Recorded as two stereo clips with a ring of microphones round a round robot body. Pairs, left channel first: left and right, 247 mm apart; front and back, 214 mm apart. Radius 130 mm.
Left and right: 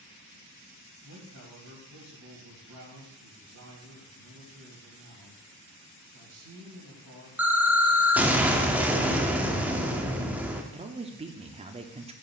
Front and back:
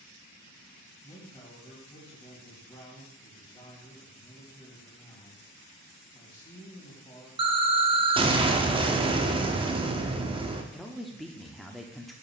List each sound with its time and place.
1.0 s a man speaking: 75° right, 2.5 m
7.4 s an explosion: 165° right, 0.8 m
10.7 s a man speaking: 90° right, 0.7 m